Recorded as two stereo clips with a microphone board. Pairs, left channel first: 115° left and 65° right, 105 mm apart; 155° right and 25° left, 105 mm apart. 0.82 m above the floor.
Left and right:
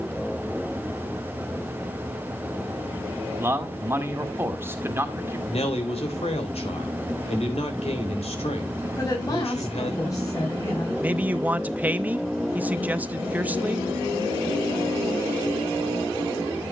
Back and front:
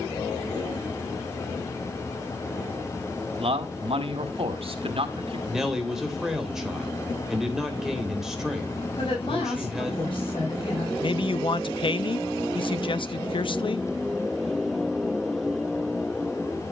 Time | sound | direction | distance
3.4 | a man speaking | straight ahead | 2 m
5.5 | a man speaking | 110° left | 3.5 m
9.0 | a woman speaking | 170° left | 6.5 m
11.0 | a man speaking | 140° right | 0.8 m